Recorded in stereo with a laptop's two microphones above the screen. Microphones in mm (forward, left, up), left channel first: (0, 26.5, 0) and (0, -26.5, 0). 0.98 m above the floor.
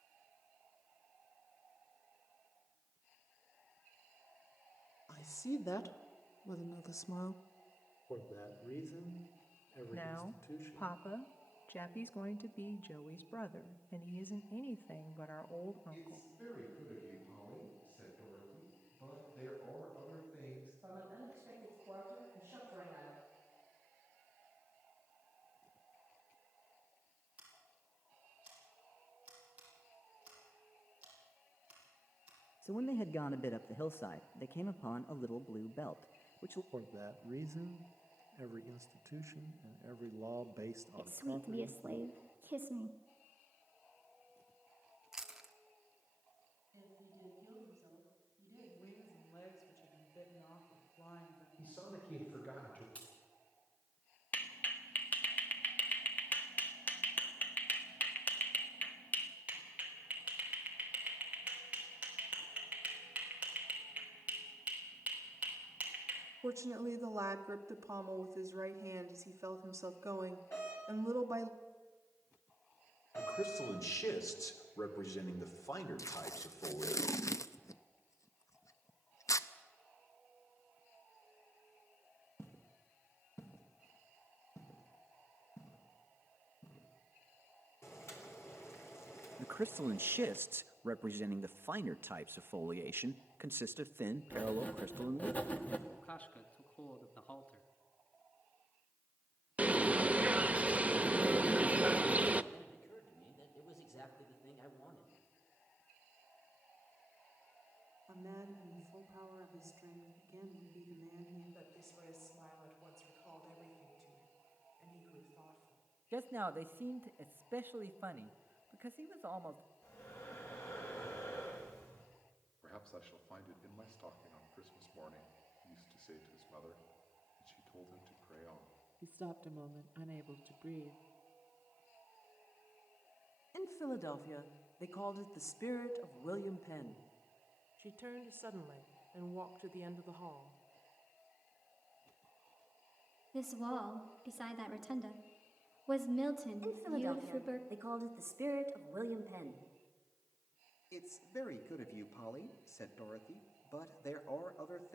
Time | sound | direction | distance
5.1 | a woman speaking | 70° left (ahead or behind) | 1.9 m
8.1 | a man speaking | 55° left (ahead or behind) | 3 m
9.9 | a woman speaking | 40° left (ahead or behind) | 0.8 m
15.9 | a man speaking | 30° left (ahead or behind) | 8 m
20.8 | a woman speaking | 30° right (ahead or behind) | 8.5 m
27.4 | scissors | 25° right (ahead or behind) | 6.5 m
32.6 | a man speaking | 45° left (ahead or behind) | 0.6 m
36.7 | a man speaking | 65° right (ahead or behind) | 0.8 m
41.0 | a woman speaking | 40° right (ahead or behind) | 0.8 m
45.1 | chewing | 10° right (ahead or behind) | 1.2 m
46.7 | a woman speaking | 65° right (ahead or behind) | 7 m
48.7 | a woman speaking | 75° left (ahead or behind) | 5 m
51.6 | a man speaking | 30° left (ahead or behind) | 4.5 m
53.0 | a crack | 25° left (ahead or behind) | 4.5 m
54.3 | a clap | 35° left (ahead or behind) | 1.5 m
59.5 | a clap | 25° right (ahead or behind) | 3.5 m
66.4 | a woman speaking | 70° right (ahead or behind) | 1.7 m
70.5 | a doorbell | 60° left (ahead or behind) | 9.5 m
73.2 | a man speaking | 80° left | 3 m
76.0 | tape being pulled | 80° left | 0.7 m
82.4 | footsteps | 50° left (ahead or behind) | 1.7 m
87.8 | boiling | 60° left (ahead or behind) | 3.5 m
89.4 | a man speaking | 45° right (ahead or behind) | 0.7 m
94.3 | writing | 30° left (ahead or behind) | 1.4 m
95.9 | a man speaking | 25° left (ahead or behind) | 2.0 m
99.6 | a bird | 25° right (ahead or behind) | 0.8 m
102.5 | a man speaking | 60° left (ahead or behind) | 4 m
108.1 | a woman speaking | 65° right (ahead or behind) | 2.5 m
111.5 | a woman speaking | 5° left (ahead or behind) | 4 m
116.1 | a man speaking | 40° right (ahead or behind) | 1.1 m
119.8 | breathing | 85° left | 7 m
122.6 | a man speaking | 15° left (ahead or behind) | 2.5 m
129.0 | a woman speaking | 35° right (ahead or behind) | 1.0 m
133.5 | a woman speaking | 65° left (ahead or behind) | 1.3 m
137.8 | a woman speaking | 40° right (ahead or behind) | 1.2 m
143.3 | a woman speaking | centre (ahead or behind) | 1.7 m
146.6 | a woman speaking | 50° right (ahead or behind) | 2 m
150.9 | a man speaking | 65° left (ahead or behind) | 1.3 m